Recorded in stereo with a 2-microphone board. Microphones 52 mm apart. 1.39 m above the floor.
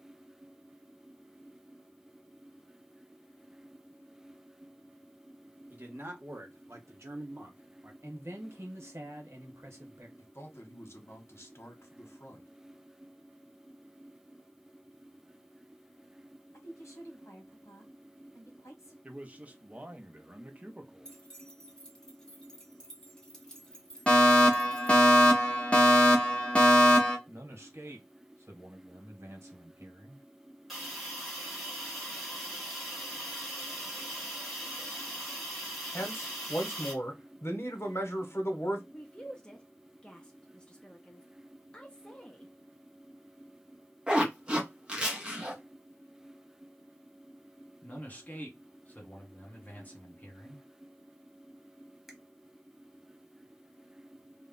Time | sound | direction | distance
5.7 | a man speaking | 45° right (ahead or behind) | 1.0 m
8.0 | a man speaking | 65° right (ahead or behind) | 0.9 m
10.2 | a man speaking | 60° left (ahead or behind) | 0.8 m
16.5 | a woman speaking | 85° left | 0.8 m
19.0 | a man speaking | 30° right (ahead or behind) | 0.5 m
21.1 | keys jangling | 10° left (ahead or behind) | 1.1 m
24.1 | a fire alarm | 25° left (ahead or behind) | 0.8 m
27.3 | a man speaking | 65° right (ahead or behind) | 0.9 m
30.7 | a hiss | 5° right (ahead or behind) | 1.2 m
35.9 | a man speaking | 65° left (ahead or behind) | 0.8 m
38.9 | a woman speaking | 20° left (ahead or behind) | 0.5 m
44.1 | a zipper | 20° right (ahead or behind) | 0.6 m
47.8 | a man speaking | 35° left (ahead or behind) | 1.1 m
52.1 | a finger snap | 10° right (ahead or behind) | 0.7 m